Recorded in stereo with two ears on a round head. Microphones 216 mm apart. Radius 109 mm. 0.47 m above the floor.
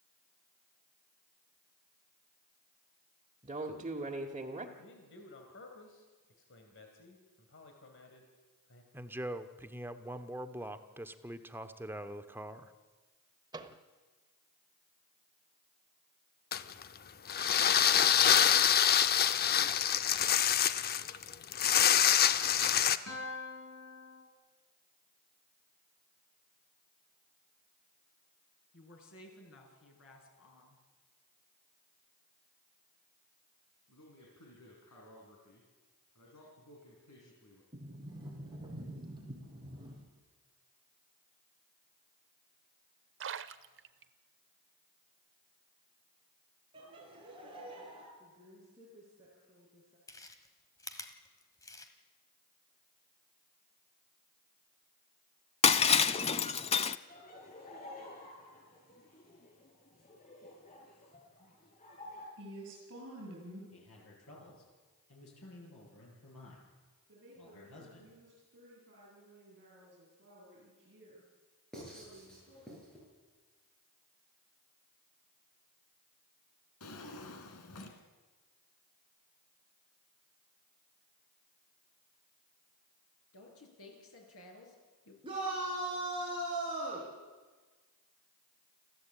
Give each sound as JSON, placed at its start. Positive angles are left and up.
{"t": 3.4, "sound": "a woman speaking", "side_deg": -25, "distance_m": 1.6}
{"t": 4.8, "sound": "a man speaking", "side_deg": 50, "distance_m": 3.0}
{"t": 8.9, "sound": "a man speaking", "side_deg": -10, "distance_m": 1.0}
{"t": 13.5, "sound": "a microwave", "side_deg": -20, "distance_m": 1.2}
{"t": 16.5, "sound": "crumpling", "side_deg": 40, "distance_m": 0.7}
{"t": 23.1, "sound": "a guitar", "side_deg": 65, "distance_m": 6.0}
{"t": 28.7, "sound": "a woman speaking", "side_deg": 60, "distance_m": 5.0}
{"t": 33.9, "sound": "a man speaking", "side_deg": 75, "distance_m": 5.0}
{"t": 37.7, "sound": "a sliding door", "side_deg": -20, "distance_m": 4.0}
{"t": 43.2, "sound": "a splash", "side_deg": -55, "distance_m": 0.8}
{"t": 46.7, "sound": "laughter", "side_deg": -20, "distance_m": 6.5}
{"t": 48.2, "sound": "a woman speaking", "side_deg": -15, "distance_m": 5.0}
{"t": 50.1, "sound": "chewing", "side_deg": 15, "distance_m": 1.4}
{"t": 55.6, "sound": "breaking glass", "side_deg": 25, "distance_m": 0.6}
{"t": 57.1, "sound": "laughter", "side_deg": 35, "distance_m": 9.0}
{"t": 62.4, "sound": "a woman speaking", "side_deg": -50, "distance_m": 8.0}
{"t": 63.7, "sound": "a man speaking", "side_deg": 65, "distance_m": 8.5}
{"t": 67.1, "sound": "a woman speaking", "side_deg": -50, "distance_m": 9.5}
{"t": 71.7, "sound": "writing", "side_deg": 5, "distance_m": 9.0}
{"t": 76.8, "sound": "a drawer", "side_deg": 65, "distance_m": 2.5}
{"t": 83.3, "sound": "a woman speaking", "side_deg": 65, "distance_m": 6.5}
{"t": 85.2, "sound": "a shout", "side_deg": -20, "distance_m": 5.5}